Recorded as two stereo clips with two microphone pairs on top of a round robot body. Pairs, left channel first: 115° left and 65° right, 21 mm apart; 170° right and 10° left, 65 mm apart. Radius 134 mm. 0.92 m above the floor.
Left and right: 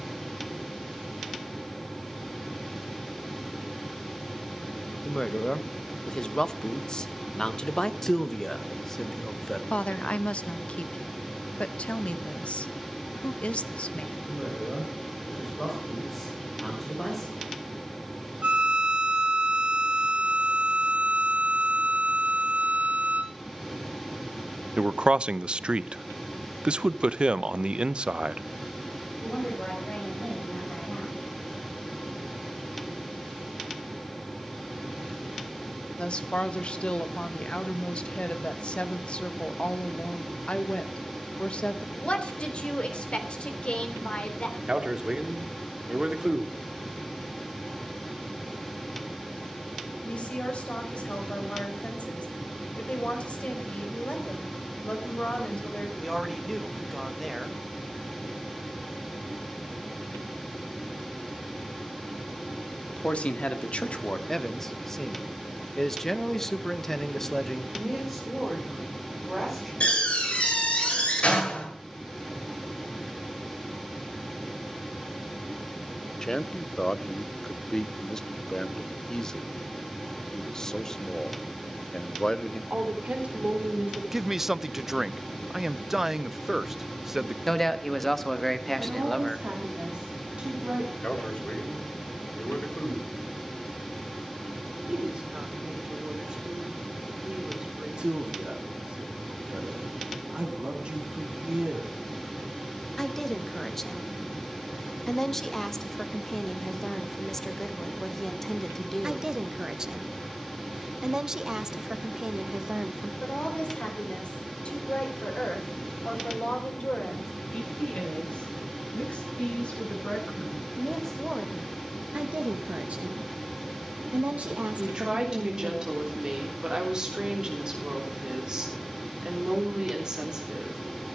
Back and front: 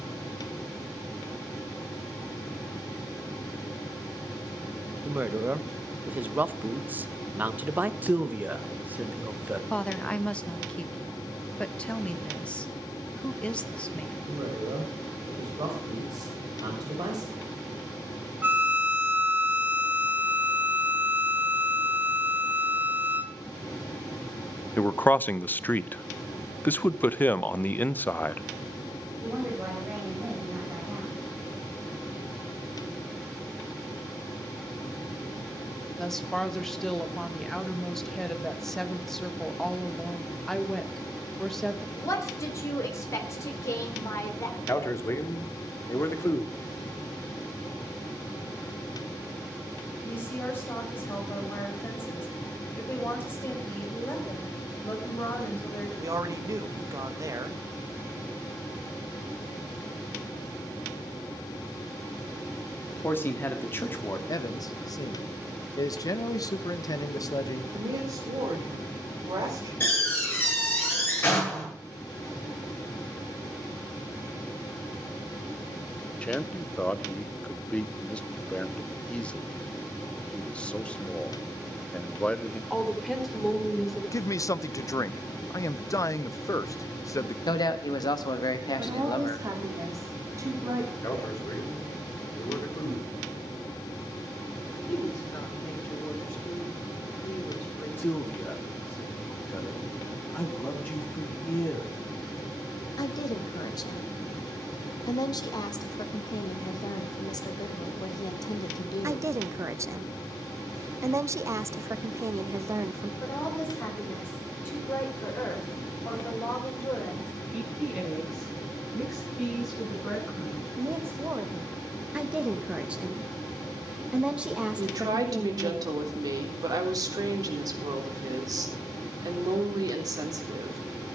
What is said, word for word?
The murderer, with his rough boots, mounted a bike. Sylvia, said the old fellow. Father, I must not keep you, but tell me this. Who is this man? The murderer, with his rough boots, mounted a bicycle. They were crossing the street. This would put him on the inside. He wondered why it rang in him and not right now. Thus farther still upon the outermost head of that seventh circle all alone, I went, for seven. What did you expect to gain by that? Counters, Wigan. Here were the clues. You see our stock is held by wire fences. If they want to stampede, we let them. Let them run until they're... We already knew we'd gone there. Towards the head of the church ward. Evans, senior, is generally superintending the sledging. We had sworn. Brass. Chanton thought he could beat Mister Bantam easily. He was so small, and invited him. All the pandemonium. Give me something to drink. I am dying of thirst, said the... No doubt he was also a very passionate lover. Too bright. Counters, Wigan. Here were the clues. He was not Major Witherspoon. He was Ray. Sylvia, said the old fellow. I've loved you for years. I did encourage him. And then she asked if her companion had learned from Mister Goodwood what he intended to do. I did encourage him. And then she asked if her companion had learned from... But all this happiness, too bright for earth, or for long endurance. Eat the eggs, mix peas with the breadcrumbs. We had sworn. I did encourage him. And then she asked... He tried to be gentle with me, but I was strange in this world of his, and lonely and sensitive.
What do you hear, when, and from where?
5.0 s a woman speaking: 70° left, 0.8 m
8.0 s a man speaking: 65° left, 1.3 m
9.7 s a woman speaking: 115° left, 0.7 m
14.3 s a woman speaking: 35° left, 4 m
18.4 s a violin: 50° right, 1.2 m
24.8 s a man speaking: 105° right, 0.7 m
29.2 s a woman speaking: 85° left, 4.5 m
36.0 s a woman speaking: 105° left, 1.3 m
42.0 s a woman speaking: 145° left, 3 m
44.7 s a man speaking: 120° right, 2 m
50.0 s a woman speaking: 130° left, 4 m
56.0 s a man speaking: 35° left, 1.7 m
62.9 s a man speaking: 130° left, 1.8 m
64.3 s a man speaking: 175° left, 1.1 m
67.7 s a woman speaking: 40° left, 4.5 m
69.8 s a door slam: 125° left, 9.5 m
76.2 s a man speaking: 120° left, 0.8 m
82.7 s a woman speaking: 80° right, 3 m
84.1 s a man speaking: 150° right, 0.6 m
87.5 s a man speaking: 170° right, 1.6 m
88.8 s a woman speaking: 25° right, 3 m
91.0 s a man speaking: 145° left, 5 m
94.9 s a woman speaking: 120° right, 3 m
98.0 s a man speaking: 110° right, 2 m
103.0 s a woman speaking: 175° right, 1.7 m
109.0 s a woman speaking: straight ahead, 0.8 m
113.2 s a woman speaking: 130° left, 5.5 m
117.5 s a woman speaking: 95° left, 9.5 m
120.8 s a woman speaking: 55° left, 1.5 m
122.1 s a woman speaking: 60° right, 1.0 m
124.8 s a woman speaking: 5° right, 3.5 m